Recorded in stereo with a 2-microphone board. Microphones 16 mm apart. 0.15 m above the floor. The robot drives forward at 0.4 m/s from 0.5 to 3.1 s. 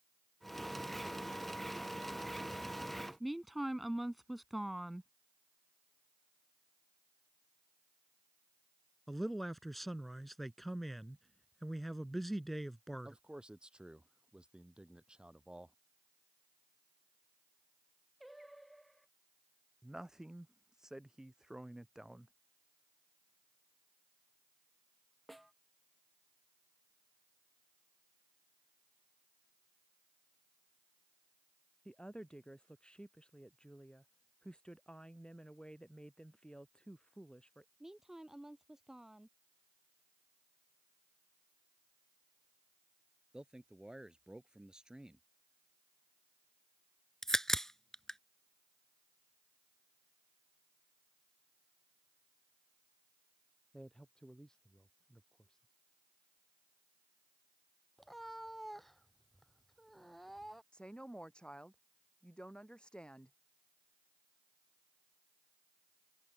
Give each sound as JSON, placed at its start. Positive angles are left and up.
{"t": 3.2, "sound": "a woman speaking", "side_deg": 0}
{"t": 9.1, "sound": "a man speaking", "side_deg": 10}
{"t": 13.1, "sound": "a man speaking", "side_deg": -75}
{"t": 18.2, "sound": "singing", "side_deg": 5}
{"t": 19.8, "sound": "a man speaking", "side_deg": -35}
{"t": 25.3, "sound": "a snare drum", "side_deg": 0}
{"t": 31.9, "sound": "a woman speaking", "side_deg": 70}
{"t": 37.8, "sound": "a woman speaking", "side_deg": -25}
{"t": 43.3, "sound": "a man speaking", "side_deg": -55}
{"t": 47.2, "sound": "a crack", "side_deg": 30}
{"t": 53.7, "sound": "a man speaking", "side_deg": 40}
{"t": 58.0, "sound": "a cat meowing", "side_deg": 10}
{"t": 60.7, "sound": "a woman speaking", "side_deg": 80}